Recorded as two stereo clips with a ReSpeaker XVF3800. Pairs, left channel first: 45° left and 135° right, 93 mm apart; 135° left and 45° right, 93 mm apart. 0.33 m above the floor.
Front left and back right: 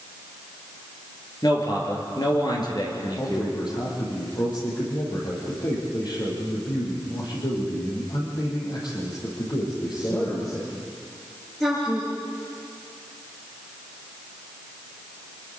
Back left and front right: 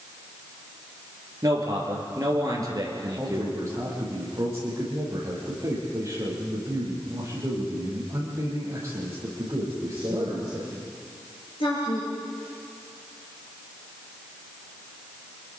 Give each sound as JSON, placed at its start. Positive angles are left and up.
{"t": 1.4, "sound": "a man speaking", "azimuth_deg": 5, "distance_m": 5.0}
{"t": 3.2, "sound": "a man speaking", "azimuth_deg": 10, "distance_m": 9.5}
{"t": 10.0, "sound": "a man speaking", "azimuth_deg": 5, "distance_m": 8.0}
{"t": 11.6, "sound": "a woman speaking", "azimuth_deg": 135, "distance_m": 6.0}